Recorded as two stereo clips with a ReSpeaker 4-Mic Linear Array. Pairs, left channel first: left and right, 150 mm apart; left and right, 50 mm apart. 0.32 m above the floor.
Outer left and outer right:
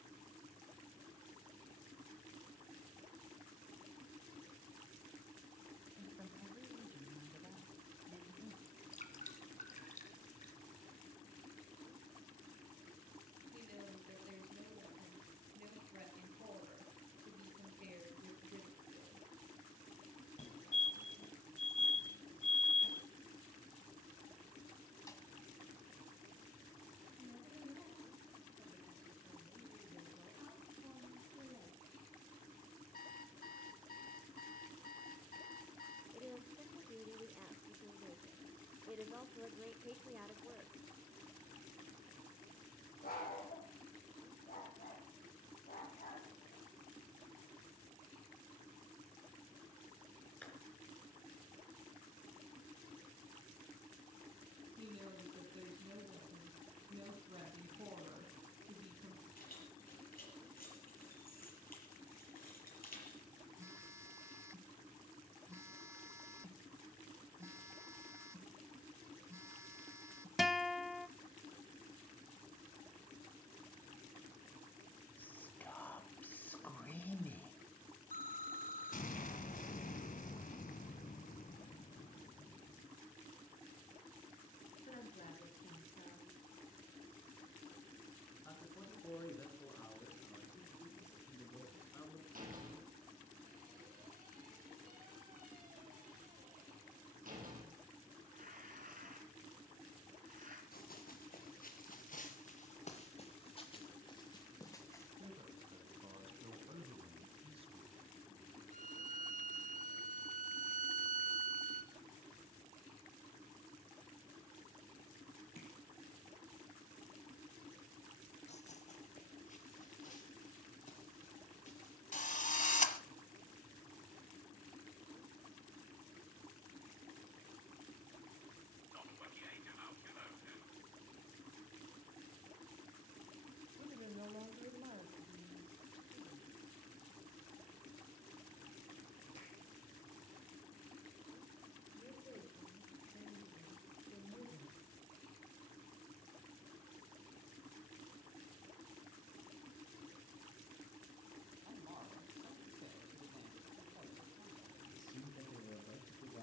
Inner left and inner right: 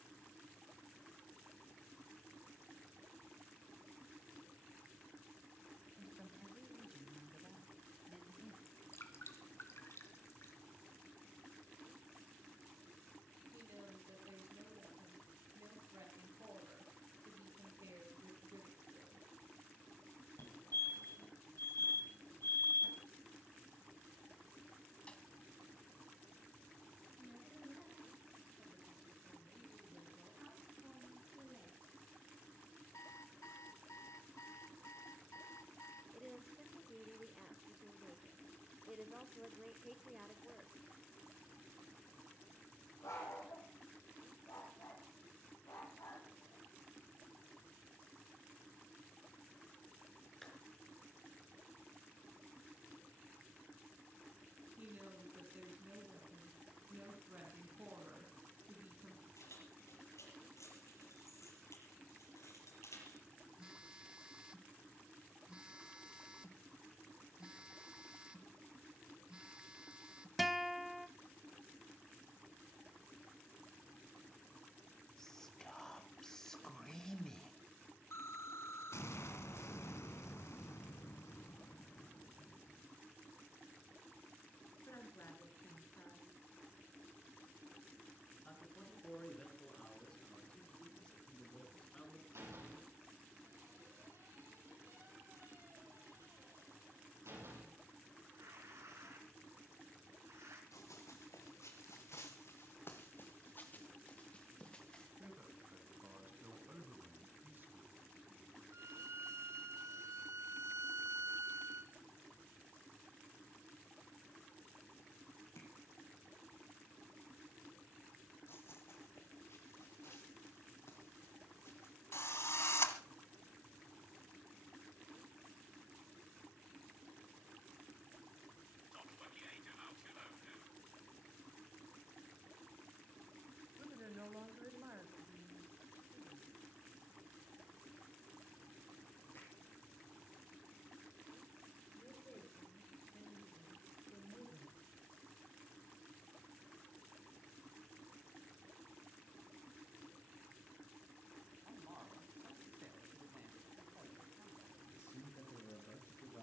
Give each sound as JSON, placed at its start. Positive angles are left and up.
{"t": 6.0, "sound": "a woman speaking", "side_deg": -10, "distance_m": 2.5}
{"t": 8.7, "sound": "dripping", "side_deg": 60, "distance_m": 1.9}
{"t": 13.5, "sound": "a woman speaking", "side_deg": -80, "distance_m": 6.5}
{"t": 20.4, "sound": "a fire alarm", "side_deg": 50, "distance_m": 3.5}
{"t": 25.1, "sound": "a snare drum", "side_deg": 20, "distance_m": 1.0}
{"t": 27.2, "sound": "a woman speaking", "side_deg": -20, "distance_m": 5.5}
{"t": 32.9, "sound": "an alarm clock", "side_deg": 75, "distance_m": 1.0}
{"t": 36.1, "sound": "a woman speaking", "side_deg": -10, "distance_m": 0.8}
{"t": 43.0, "sound": "a dog barking", "side_deg": 85, "distance_m": 6.0}
{"t": 50.4, "sound": "a clap", "side_deg": 10, "distance_m": 4.5}
{"t": 54.8, "sound": "a woman speaking", "side_deg": -40, "distance_m": 3.0}
{"t": 59.4, "sound": "keys jangling", "side_deg": 80, "distance_m": 6.0}
{"t": 63.6, "sound": "a phone buzzing", "side_deg": -20, "distance_m": 0.9}
{"t": 70.4, "sound": "a guitar", "side_deg": 0, "distance_m": 0.7}
{"t": 75.2, "sound": "whispering", "side_deg": 10, "distance_m": 1.0}
{"t": 78.1, "sound": "an explosion", "side_deg": 65, "distance_m": 1.4}
{"t": 84.8, "sound": "a woman speaking", "side_deg": 60, "distance_m": 4.0}
{"t": 88.5, "sound": "a man speaking", "side_deg": 20, "distance_m": 4.0}
{"t": 92.3, "sound": "a door slam", "side_deg": -65, "distance_m": 6.5}
{"t": 98.2, "sound": "tearing paper", "side_deg": -70, "distance_m": 3.0}
{"t": 100.7, "sound": "running footsteps", "side_deg": 85, "distance_m": 3.5}
{"t": 105.2, "sound": "a man speaking", "side_deg": -40, "distance_m": 2.5}
{"t": 108.7, "sound": "a violin", "side_deg": -60, "distance_m": 1.1}
{"t": 115.6, "sound": "tapping", "side_deg": 85, "distance_m": 5.0}
{"t": 118.5, "sound": "running footsteps", "side_deg": 50, "distance_m": 0.9}
{"t": 122.1, "sound": "a drill", "side_deg": 60, "distance_m": 1.2}
{"t": 128.9, "sound": "whispering", "side_deg": -15, "distance_m": 1.2}
{"t": 133.8, "sound": "a woman speaking", "side_deg": -45, "distance_m": 1.8}
{"t": 139.3, "sound": "a finger snap", "side_deg": 50, "distance_m": 8.5}
{"t": 141.9, "sound": "a woman speaking", "side_deg": 25, "distance_m": 4.5}
{"t": 151.7, "sound": "a man speaking", "side_deg": -40, "distance_m": 2.5}
{"t": 154.9, "sound": "a man speaking", "side_deg": 60, "distance_m": 4.5}